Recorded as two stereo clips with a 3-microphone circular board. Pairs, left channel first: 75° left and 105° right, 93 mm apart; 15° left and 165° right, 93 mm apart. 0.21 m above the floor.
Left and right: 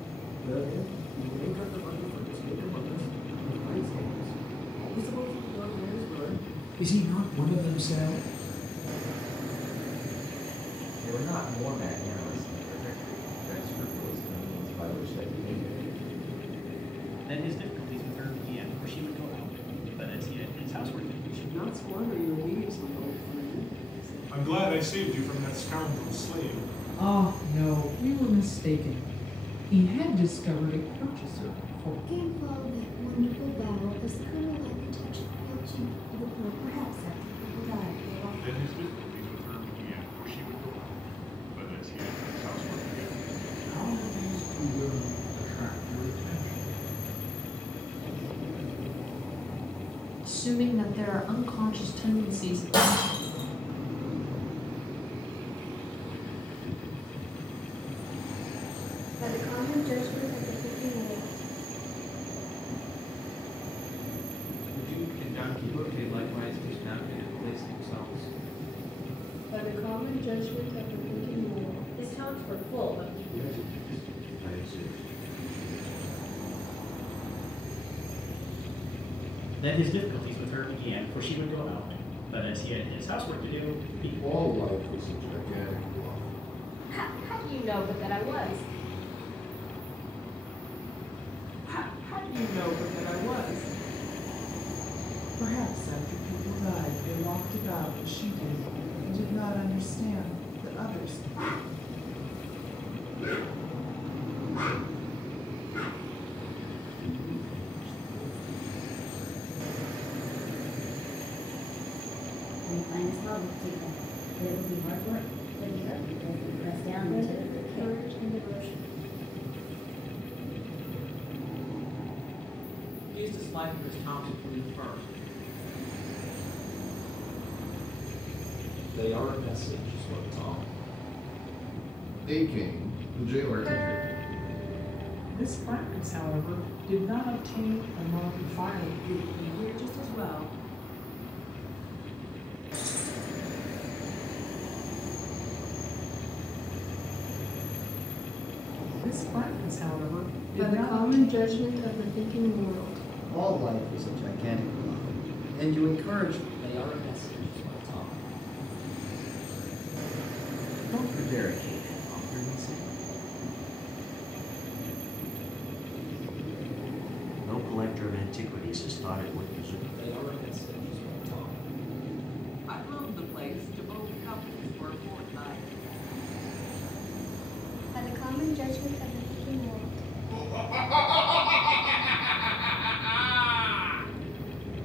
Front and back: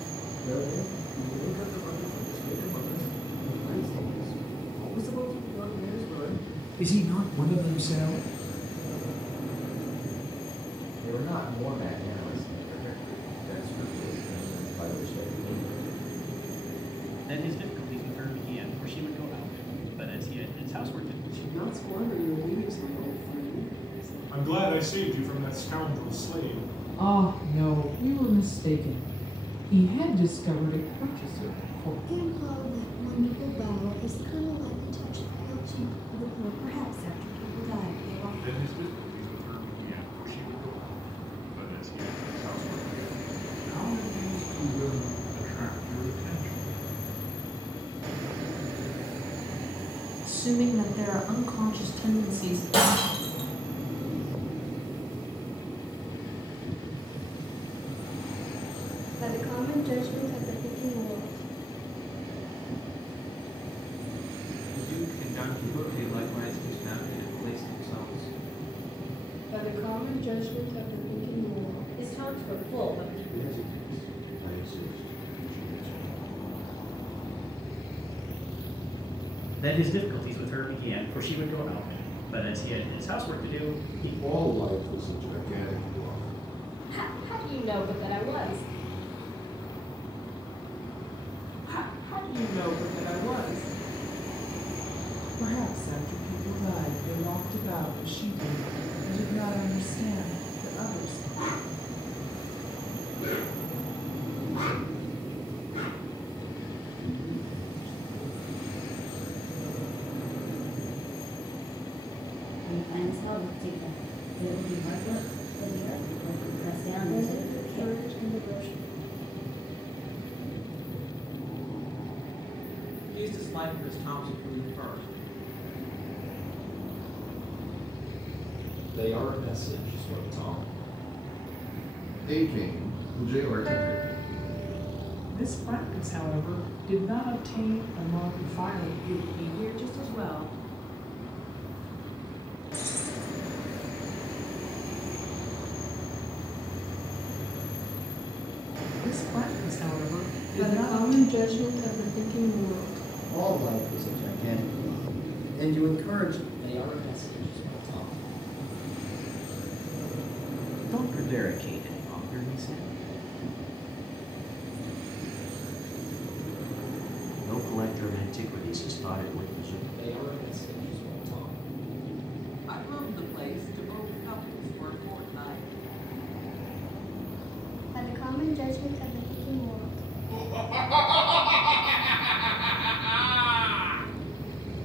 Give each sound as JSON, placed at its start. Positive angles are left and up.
{"t": 0.4, "sound": "a man speaking", "azimuth_deg": 20, "distance_m": 2.0}
{"t": 6.8, "sound": "a man speaking", "azimuth_deg": 80, "distance_m": 1.6}
{"t": 11.0, "sound": "a man speaking", "azimuth_deg": -5, "distance_m": 3.5}
{"t": 17.3, "sound": "a man speaking", "azimuth_deg": 140, "distance_m": 1.0}
{"t": 21.3, "sound": "a woman speaking", "azimuth_deg": 0, "distance_m": 1.8}
{"t": 24.3, "sound": "a man speaking", "azimuth_deg": -10, "distance_m": 2.5}
{"t": 27.0, "sound": "a woman speaking", "azimuth_deg": -10, "distance_m": 3.5}
{"t": 32.0, "sound": "a woman speaking", "azimuth_deg": 65, "distance_m": 1.8}
{"t": 36.6, "sound": "a woman speaking", "azimuth_deg": -75, "distance_m": 1.4}
{"t": 38.4, "sound": "a man speaking", "azimuth_deg": -175, "distance_m": 1.1}
{"t": 43.7, "sound": "a man speaking", "azimuth_deg": 80, "distance_m": 3.5}
{"t": 50.2, "sound": "a woman speaking", "azimuth_deg": 140, "distance_m": 1.6}
{"t": 52.7, "sound": "breaking glass", "azimuth_deg": 30, "distance_m": 2.5}
{"t": 59.2, "sound": "a woman speaking", "azimuth_deg": 115, "distance_m": 1.4}
{"t": 64.7, "sound": "a man speaking", "azimuth_deg": 45, "distance_m": 1.2}
{"t": 69.5, "sound": "a woman speaking", "azimuth_deg": 35, "distance_m": 4.0}
{"t": 72.0, "sound": "a woman speaking", "azimuth_deg": 45, "distance_m": 3.5}
{"t": 73.3, "sound": "a man speaking", "azimuth_deg": 0, "distance_m": 3.0}
{"t": 79.6, "sound": "a man speaking", "azimuth_deg": 70, "distance_m": 2.5}
{"t": 84.2, "sound": "a man speaking", "azimuth_deg": 85, "distance_m": 2.0}
{"t": 86.9, "sound": "a woman speaking", "azimuth_deg": 0, "distance_m": 3.5}
{"t": 91.7, "sound": "a woman speaking", "azimuth_deg": 20, "distance_m": 1.8}
{"t": 95.4, "sound": "a woman speaking", "azimuth_deg": 35, "distance_m": 2.0}
{"t": 101.4, "sound": "a whoosh", "azimuth_deg": 15, "distance_m": 4.0}
{"t": 107.0, "sound": "a man speaking", "azimuth_deg": -175, "distance_m": 1.6}
{"t": 112.6, "sound": "a woman speaking", "azimuth_deg": 20, "distance_m": 3.5}
{"t": 117.1, "sound": "a woman speaking", "azimuth_deg": 10, "distance_m": 1.7}
{"t": 123.1, "sound": "a woman speaking", "azimuth_deg": 50, "distance_m": 2.5}
{"t": 128.8, "sound": "a man speaking", "azimuth_deg": 50, "distance_m": 2.5}
{"t": 132.3, "sound": "a man speaking", "azimuth_deg": -25, "distance_m": 2.0}
{"t": 133.7, "sound": "a guitar", "azimuth_deg": 35, "distance_m": 3.5}
{"t": 135.3, "sound": "a woman speaking", "azimuth_deg": -55, "distance_m": 1.6}
{"t": 139.0, "sound": "a woman speaking", "azimuth_deg": 120, "distance_m": 1.9}
{"t": 142.7, "sound": "keys jangling", "azimuth_deg": 75, "distance_m": 1.4}
{"t": 149.0, "sound": "a woman speaking", "azimuth_deg": -65, "distance_m": 1.1}
{"t": 150.6, "sound": "a woman speaking", "azimuth_deg": 30, "distance_m": 1.8}
{"t": 153.3, "sound": "a man speaking", "azimuth_deg": -25, "distance_m": 2.0}
{"t": 156.5, "sound": "a man speaking", "azimuth_deg": 5, "distance_m": 3.0}
{"t": 160.9, "sound": "a man speaking", "azimuth_deg": 85, "distance_m": 1.3}
{"t": 167.4, "sound": "a man speaking", "azimuth_deg": 0, "distance_m": 1.8}
{"t": 169.9, "sound": "a man speaking", "azimuth_deg": 45, "distance_m": 3.5}
{"t": 172.7, "sound": "a woman speaking", "azimuth_deg": 0, "distance_m": 1.5}
{"t": 177.9, "sound": "a woman speaking", "azimuth_deg": -10, "distance_m": 1.1}
{"t": 180.3, "sound": "laughter", "azimuth_deg": 20, "distance_m": 3.5}